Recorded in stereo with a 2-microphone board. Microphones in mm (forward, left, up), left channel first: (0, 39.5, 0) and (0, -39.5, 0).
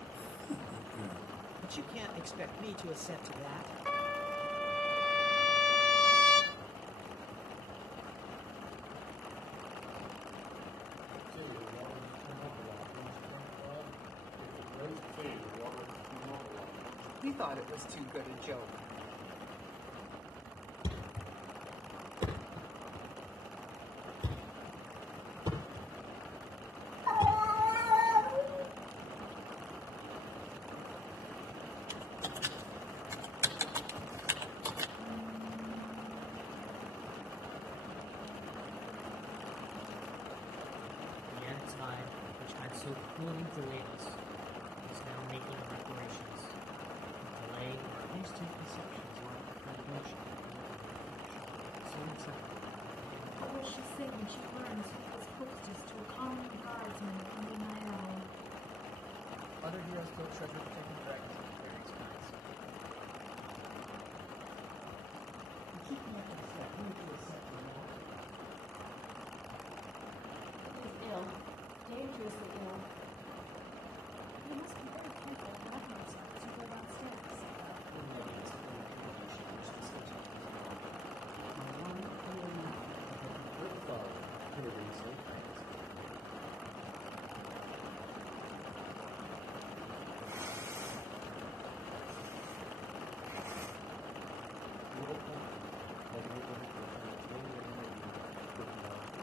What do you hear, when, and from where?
0.1 s laughter: 5° left (ahead or behind), 6.5 m
1.6 s a man speaking: 15° right (ahead or behind), 0.8 m
3.9 s a trumpet: 10° left (ahead or behind), 1.5 m
11.3 s a man speaking: 80° right, 7.5 m
15.1 s a man speaking: 20° right (ahead or behind), 9 m
17.2 s a woman speaking: 25° right (ahead or behind), 1.1 m
20.8 s a thud: 80° right, 3.5 m
27.1 s a scream: 60° right (ahead or behind), 2.5 m
31.9 s typing on a keyboard: 35° right (ahead or behind), 0.6 m
35.0 s a pop: 75° right (ahead or behind), 5.5 m
41.3 s a man speaking: 20° right (ahead or behind), 3 m
48.1 s a man speaking: 10° right (ahead or behind), 3 m
53.4 s a woman speaking: 10° left (ahead or behind), 4.5 m
59.6 s a man speaking: 50° right (ahead or behind), 1.6 m
65.7 s a man speaking: 70° right (ahead or behind), 6.5 m
70.6 s a woman speaking: 25° right (ahead or behind), 8.5 m
74.4 s a woman speaking: 60° right (ahead or behind), 2.5 m
77.9 s a man speaking: 65° right (ahead or behind), 7 m
81.5 s a man speaking: 45° right (ahead or behind), 3.5 m
83.6 s a man speaking: 75° right (ahead or behind), 5 m
90.2 s a whoosh: 35° right (ahead or behind), 2 m
94.9 s a man speaking: 45° right (ahead or behind), 8.5 m